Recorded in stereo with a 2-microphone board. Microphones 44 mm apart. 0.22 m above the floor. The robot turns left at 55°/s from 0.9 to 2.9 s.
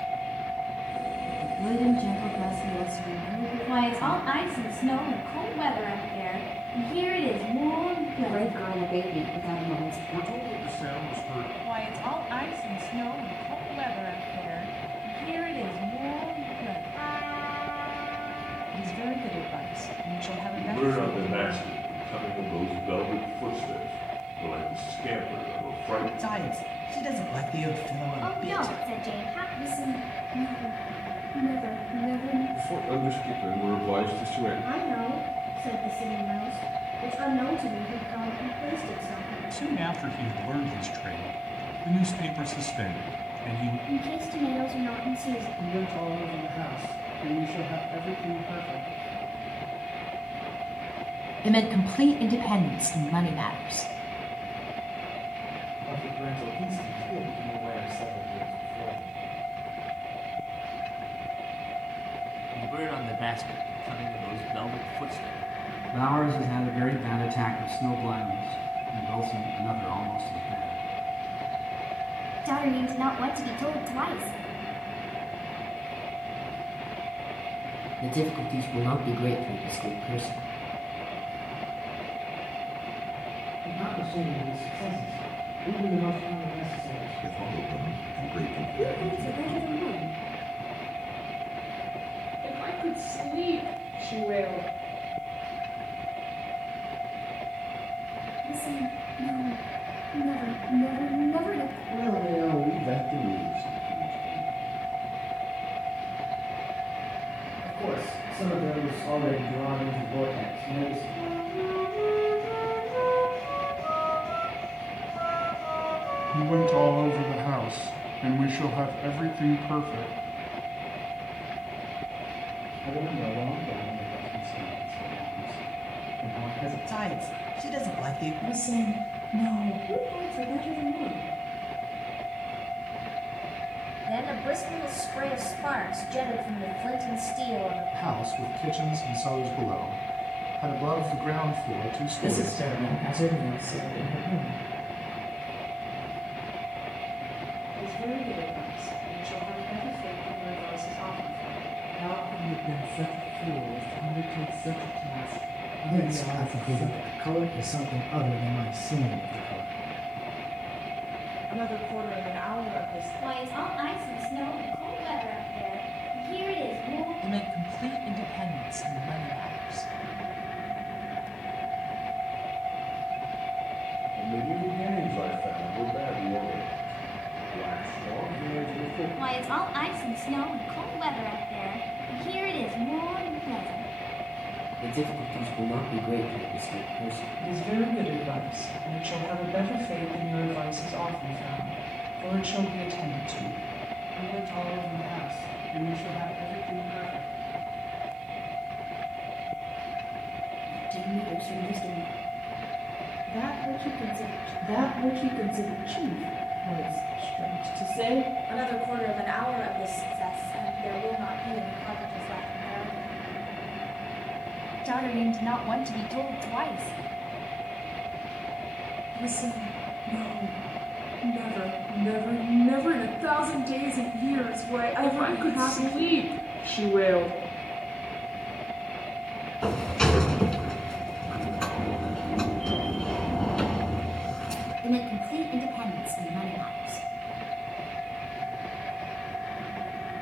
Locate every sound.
1.3 s a woman speaking: 155° left, 1.9 m; by 4.7 s 65° left, 1.9 m
3.7 s a woman speaking: 35° left (ahead or behind), 1.9 m
8.2 s a woman speaking: 35° left (ahead or behind), 2 m
10.1 s a man speaking: 60° left (ahead or behind), 3 m
11.6 s a woman speaking: 30° right (ahead or behind), 1.1 m
16.9 s a trumpet: 55° left (ahead or behind), 5.5 m
18.7 s a woman speaking: 20° left (ahead or behind), 1.1 m
20.6 s a man speaking: 30° right (ahead or behind), 6 m
26.2 s a man speaking: 30° left (ahead or behind), 1.6 m
28.2 s a woman speaking: 10° right (ahead or behind), 1.8 m
29.6 s a woman speaking: 30° left (ahead or behind), 5 m
32.5 s a man speaking: 70° right (ahead or behind), 4 m
34.6 s a woman speaking: 55° right (ahead or behind), 2 m
39.5 s a man speaking: 20° left (ahead or behind), 1.0 m
43.9 s a woman speaking: 25° right (ahead or behind), 2.5 m
45.6 s a man speaking: 20° right (ahead or behind), 3.5 m
51.4 s a woman speaking: 40° left (ahead or behind), 1.2 m
55.9 s a man speaking: 30° right (ahead or behind), 5.5 m
62.5 s a man speaking: centre (ahead or behind), 1.5 m
65.9 s a man speaking: 35° left (ahead or behind), 1.8 m
72.5 s a woman speaking: 50° right (ahead or behind), 2 m
78.0 s a man speaking: 40° left (ahead or behind), 2.5 m
83.7 s a man speaking: 10° right (ahead or behind), 7 m
87.2 s a man speaking: 60° left (ahead or behind), 3 m
88.8 s a woman speaking: 70° left (ahead or behind), 5 m
92.4 s a woman speaking: 55° right (ahead or behind), 3.5 m
98.4 s a woman speaking: 60° left (ahead or behind), 2 m
101.9 s a man speaking: 65° right (ahead or behind), 3 m
107.6 s a man speaking: centre (ahead or behind), 6.5 m
111.1 s a flute: 15° left (ahead or behind), 2.5 m
116.3 s a man speaking: 35° right (ahead or behind), 1.2 m
122.8 s a man speaking: 55° right (ahead or behind), 5 m
126.9 s a man speaking: 25° left (ahead or behind), 1.4 m
128.4 s a woman speaking: 35° left (ahead or behind), 6 m
129.9 s a woman speaking: 20° left (ahead or behind), 6.5 m
134.1 s a woman speaking: 20° right (ahead or behind), 1.3 m
137.9 s a man speaking: 35° right (ahead or behind), 1.9 m
142.2 s a woman speaking: 60° left (ahead or behind), 4 m
147.8 s a woman speaking: 20° right (ahead or behind), 7.5 m
152.0 s a woman speaking: 50° left (ahead or behind), 3 m
155.9 s a man speaking: 30° right (ahead or behind), 1.8 m
161.5 s a woman speaking: 35° right (ahead or behind), 4.5 m
163.2 s a woman speaking: 10° right (ahead or behind), 6.5 m
167.2 s a woman speaking: 15° left (ahead or behind), 0.9 m
174.2 s a man speaking: 60° left (ahead or behind), 4.5 m
179.2 s a woman speaking: 20° left (ahead or behind), 1.7 m
184.8 s a man speaking: 65° left (ahead or behind), 4 m
187.4 s a woman speaking: 35° right (ahead or behind), 5.5 m
194.2 s a man speaking: 15° right (ahead or behind), 1.9 m
200.7 s a woman speaking: 45° left (ahead or behind), 3 m
203.3 s a woman speaking: 45° left (ahead or behind), 3 m
204.6 s a woman speaking: 35° right (ahead or behind), 5 m
208.5 s a woman speaking: 10° left (ahead or behind), 3.5 m
214.8 s a woman speaking: 30° left (ahead or behind), 1.3 m
219.2 s a woman speaking: 60° right (ahead or behind), 2.5 m
225.0 s a woman speaking: 55° left (ahead or behind), 2 m
229.6 s a sliding door: 15° left (ahead or behind), 1.1 m
234.8 s a woman speaking: 55° right (ahead or behind), 2.0 m